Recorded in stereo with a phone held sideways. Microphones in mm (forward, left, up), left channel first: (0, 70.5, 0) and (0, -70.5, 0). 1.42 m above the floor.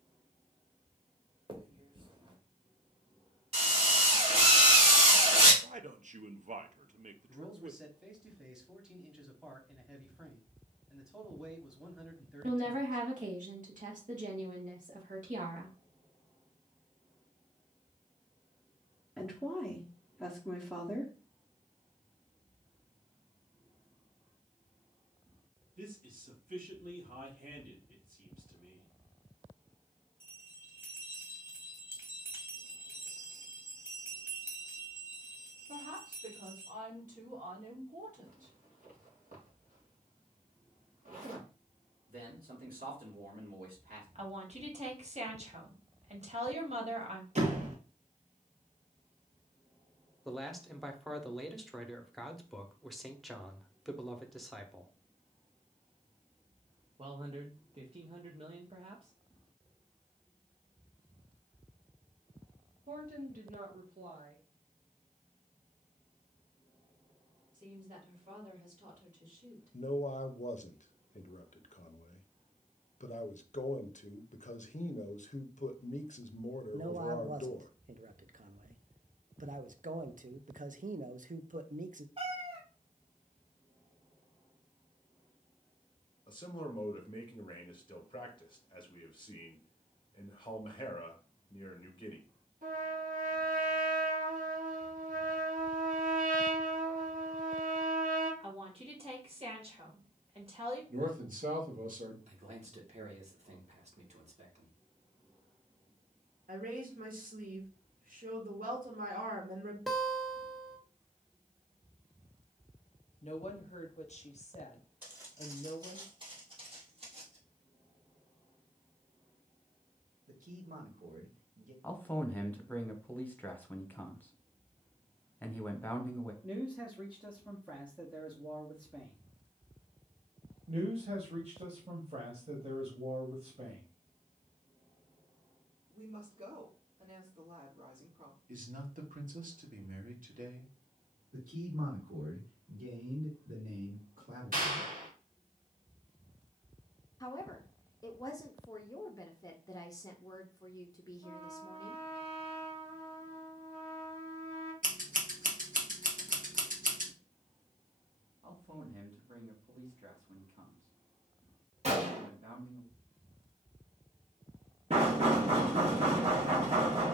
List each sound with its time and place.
1.5 s a finger snap: 35° right (ahead or behind), 1.0 m
3.5 s a drill: 50° right (ahead or behind), 2.5 m
5.6 s a man speaking: 60° right (ahead or behind), 0.5 m
7.3 s a man speaking: 5° right (ahead or behind), 1.2 m
12.4 s a woman speaking: 65° right (ahead or behind), 1.2 m
19.2 s a woman speaking: centre (ahead or behind), 0.8 m
25.8 s a man speaking: 85° right, 2 m
30.2 s a bell: 15° right (ahead or behind), 1.0 m
35.7 s a woman speaking: 70° right (ahead or behind), 2.5 m
38.2 s a zipper: 75° right (ahead or behind), 1.7 m
42.1 s a man speaking: 85° right, 3 m
44.1 s a woman speaking: 55° right (ahead or behind), 1.1 m
47.4 s a door slam: 50° right (ahead or behind), 1.2 m
50.2 s a man speaking: centre (ahead or behind), 0.8 m
57.0 s a man speaking: 40° right (ahead or behind), 0.7 m
62.9 s a woman speaking: 80° right, 1.5 m
67.5 s a woman speaking: 60° right (ahead or behind), 2.5 m
69.7 s a man speaking: 60° left (ahead or behind), 0.6 m
76.7 s a man speaking: 65° right (ahead or behind), 0.5 m
82.2 s a cat meowing: 40° right (ahead or behind), 0.9 m
86.3 s a man speaking: 35° left (ahead or behind), 1.0 m
92.6 s a trumpet: 80° right, 2 m
98.4 s a woman speaking: 45° right (ahead or behind), 1.7 m
100.9 s a man speaking: 70° right (ahead or behind), 1.3 m
102.3 s a man speaking: 50° right (ahead or behind), 1.6 m
106.5 s a woman speaking: 80° right, 1.7 m
109.9 s a guitar: centre (ahead or behind), 0.6 m
113.2 s a woman speaking: 55° left (ahead or behind), 0.8 m
115.0 s footsteps: 15° right (ahead or behind), 1.7 m; by 117.4 s 50° right (ahead or behind), 2.5 m
120.3 s a man speaking: 70° right (ahead or behind), 1.3 m
121.8 s a man speaking: 10° left (ahead or behind), 0.9 m
126.4 s a man speaking: 5° right (ahead or behind), 0.8 m
130.7 s a man speaking: 50° right (ahead or behind), 1.1 m
135.9 s a woman speaking: 55° right (ahead or behind), 2.5 m
138.5 s a man speaking: 70° right (ahead or behind), 1.2 m
141.3 s a man speaking: 75° right (ahead or behind), 2.5 m
144.5 s a clap: 75° right (ahead or behind), 2.5 m
147.2 s a woman speaking: 25° left (ahead or behind), 0.7 m
151.2 s a trumpet: 45° right (ahead or behind), 1.5 m
154.8 s scissors: 70° right (ahead or behind), 1.0 m
158.4 s a man speaking: 55° right (ahead or behind), 1.6 m
161.8 s a gunshot: 50° right (ahead or behind), 1.7 m
164.9 s knocking: 45° right (ahead or behind), 1.4 m